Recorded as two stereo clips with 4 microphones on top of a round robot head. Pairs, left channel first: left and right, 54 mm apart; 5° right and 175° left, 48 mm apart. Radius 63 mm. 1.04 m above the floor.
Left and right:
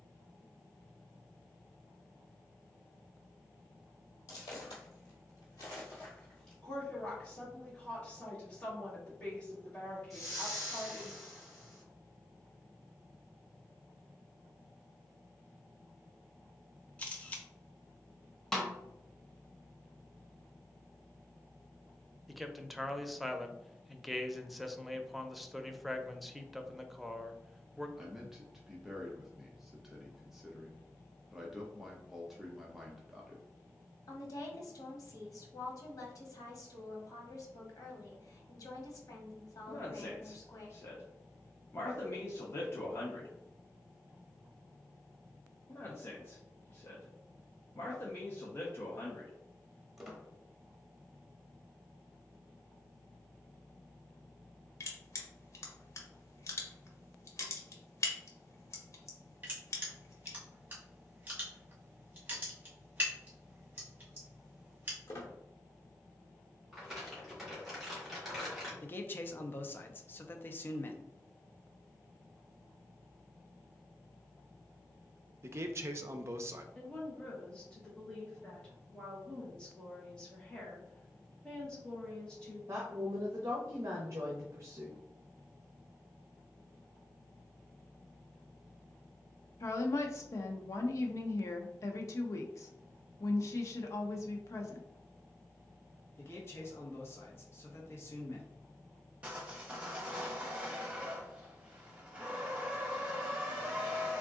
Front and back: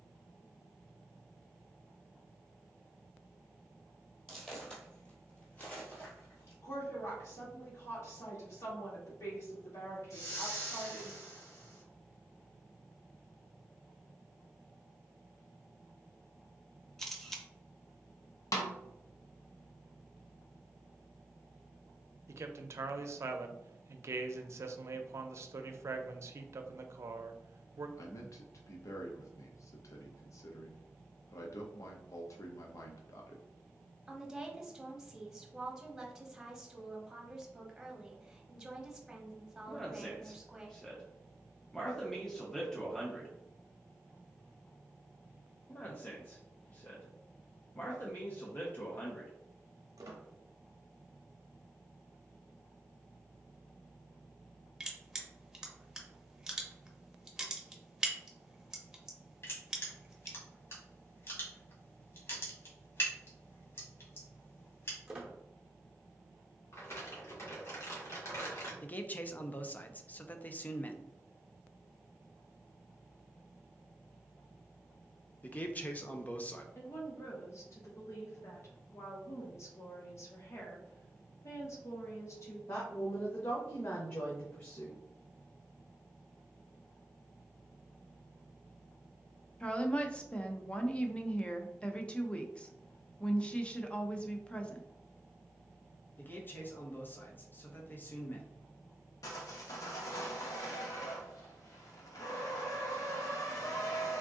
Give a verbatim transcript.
Courfeyrac suddenly caught sight of someone at the base of the barricade outside him. He kept entirely silent and gazed incessantly upon the stony fragments heaped up in the car. Work I meant it to be buried with me, said Teddy, considering, but I don't mind altering my mind about it. On the day the storm ceased, Walter left his high stool and ponderous book early and joined his friends in solid Grosvenor Square. He said. Martha means to live to a hundred. Nonsense, he said. Martha means to live to a hundred. They gave chase on both sides, so that they soon met. They gave chase on both sides. And one grows to the belief that, while woman's glory is her hair, man's glory is to... That woman of the donkey man joined the pursuit. Charlie might spend one evening here every two weeks, when she should always be present. They gave chase on both sides, so that they soon met.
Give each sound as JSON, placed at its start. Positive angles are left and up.
{"t": 4.3, "sound": "footsteps", "azimuth_deg": 80, "distance_m": 1.7}
{"t": 6.6, "sound": "a woman speaking", "azimuth_deg": 15, "distance_m": 2.0}
{"t": 10.1, "sound": "a whoosh", "azimuth_deg": -5, "distance_m": 1.9}
{"t": 17.0, "sound": "a camera shutter", "azimuth_deg": 70, "distance_m": 0.8}
{"t": 18.5, "sound": "a snare drum", "azimuth_deg": 5, "distance_m": 0.5}
{"t": 22.3, "sound": "a man speaking", "azimuth_deg": 180, "distance_m": 0.6}
{"t": 28.0, "sound": "a man speaking", "azimuth_deg": -5, "distance_m": 0.5}
{"t": 34.1, "sound": "a woman speaking", "azimuth_deg": 95, "distance_m": 1.3}
{"t": 39.7, "sound": "a man speaking", "azimuth_deg": 75, "distance_m": 0.8}
{"t": 45.7, "sound": "a man speaking", "azimuth_deg": 40, "distance_m": 0.7}
{"t": 50.0, "sound": "a squeak", "azimuth_deg": -170, "distance_m": 0.7}
{"t": 54.8, "sound": "crushing", "azimuth_deg": 95, "distance_m": 1.1}
{"t": 59.4, "sound": "crushing", "azimuth_deg": -30, "distance_m": 1.5}
{"t": 65.1, "sound": "a squeak", "azimuth_deg": 105, "distance_m": 0.7}
{"t": 66.7, "sound": "crumpling", "azimuth_deg": -5, "distance_m": 1.7}
{"t": 68.8, "sound": "a man speaking", "azimuth_deg": 50, "distance_m": 0.5}
{"t": 75.4, "sound": "a man speaking", "azimuth_deg": -55, "distance_m": 0.5}
{"t": 76.8, "sound": "a woman speaking", "azimuth_deg": 15, "distance_m": 1.0}
{"t": 82.7, "sound": "a woman speaking", "azimuth_deg": -45, "distance_m": 0.8}
{"t": 89.6, "sound": "a woman speaking", "azimuth_deg": 65, "distance_m": 0.7}
{"t": 96.2, "sound": "a man speaking", "azimuth_deg": 45, "distance_m": 0.9}
{"t": 99.2, "sound": "sawing", "azimuth_deg": -20, "distance_m": 0.7}